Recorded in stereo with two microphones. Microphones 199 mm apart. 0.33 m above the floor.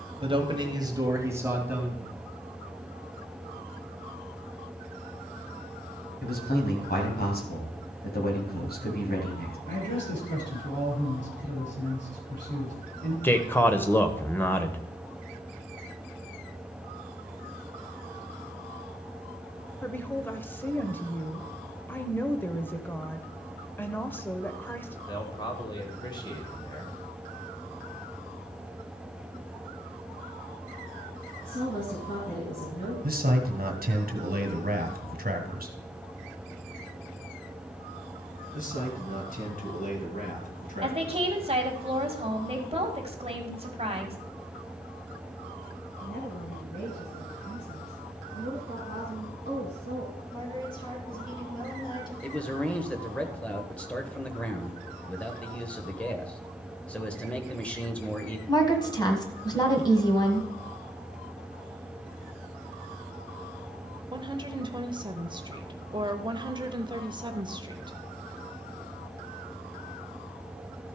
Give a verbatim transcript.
But opening his door, he saw no one. It was plainly quite impossible that the wedding clothes could be ready next. I addressed this question to all whom this careless Nemesis pursued. And Jake caught his look and nodded. For behold, I say unto you, I know there is a God, and also that Christ... They'll probably appreciate it there. Some of us have thought that it was a note. This sight did not tend to allay the wrath of the trappers. This sight did not tend to allay the wrath of the trappers. As they came in sight of Flora's home, they both exclaimed in surprise. I never would have been gracious to the princess. I would have thought Rosalind, oh, so Margaret's heart was beating well imagined. It was arranged that the Red Cloud would start from the ground without the use of the gas, so as to make the machines more easy. Margaret's task was not an easy one. one hundred twenty-seventh Street, or one hundred thirty-seventh Street.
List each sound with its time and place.
0.2 s a man speaking: 30° right (ahead or behind), 1.5 m; by 2.1 s 5° right (ahead or behind), 2 m
6.2 s a man speaking: 55° left (ahead or behind), 2.5 m
9.7 s a man speaking: 75° left (ahead or behind), 6.5 m
13.2 s a man speaking: 10° left (ahead or behind), 0.9 m
19.8 s a woman speaking: 10° left (ahead or behind), 0.9 m
25.1 s a man speaking: 25° left (ahead or behind), 1.7 m
31.4 s a woman speaking: 65° left (ahead or behind), 3.5 m
33.0 s a man speaking: 50° right (ahead or behind), 1.6 m
38.5 s a man speaking: 45° left (ahead or behind), 3 m
40.8 s a woman speaking: 30° right (ahead or behind), 1.8 m
46.0 s a woman speaking: 65° left (ahead or behind), 3.5 m
50.3 s a woman speaking: 25° left (ahead or behind), 3 m
52.2 s a man speaking: 5° left (ahead or behind), 1.1 m
58.5 s a woman speaking: 20° left (ahead or behind), 1.8 m
64.1 s a woman speaking: 25° right (ahead or behind), 1.0 m